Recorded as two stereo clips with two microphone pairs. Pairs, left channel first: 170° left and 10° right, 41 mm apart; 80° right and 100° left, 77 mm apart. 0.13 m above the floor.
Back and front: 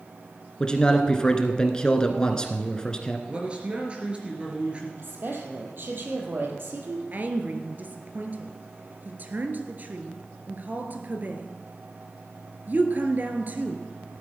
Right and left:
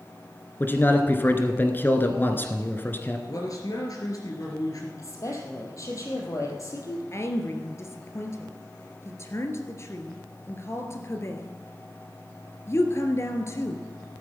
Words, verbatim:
Would you not have preferred to have been killed at once when you were first captured? Let us now trace the revolution. Especially should she avoid seeking. Angry and disappointed, he turned to the tree and called to Kobe, "You come down too."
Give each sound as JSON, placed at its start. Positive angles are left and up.
{"t": 0.6, "sound": "a man speaking", "azimuth_deg": -125, "distance_m": 1.4}
{"t": 3.3, "sound": "a man speaking", "azimuth_deg": -60, "distance_m": 2.5}
{"t": 5.0, "sound": "a woman speaking", "azimuth_deg": -40, "distance_m": 3.0}
{"t": 7.1, "sound": "a woman speaking", "azimuth_deg": -40, "distance_m": 1.8}